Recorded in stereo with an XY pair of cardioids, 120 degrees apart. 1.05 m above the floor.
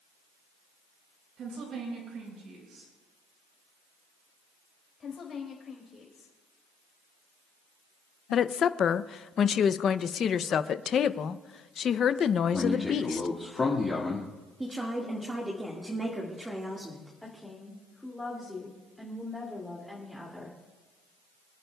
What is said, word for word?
Pennsylvania cream cheese. Pennsylvania cream cheese. But at supper, when she was going to seat herself at table, she heard the noise when of the beast. The loaves from the oven, he tried and tried again to make her betray Osmond. A king who loves you and will never love any other.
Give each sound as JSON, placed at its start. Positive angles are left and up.
{"t": 1.4, "sound": "a woman speaking", "azimuth_deg": -55, "distance_m": 6.5}
{"t": 5.0, "sound": "a woman speaking", "azimuth_deg": 45, "distance_m": 4.0}
{"t": 8.3, "sound": "a woman speaking", "azimuth_deg": 45, "distance_m": 0.5}
{"t": 12.5, "sound": "a man speaking", "azimuth_deg": 30, "distance_m": 1.8}
{"t": 14.6, "sound": "a woman speaking", "azimuth_deg": -15, "distance_m": 1.7}
{"t": 17.2, "sound": "a woman speaking", "azimuth_deg": 10, "distance_m": 2.5}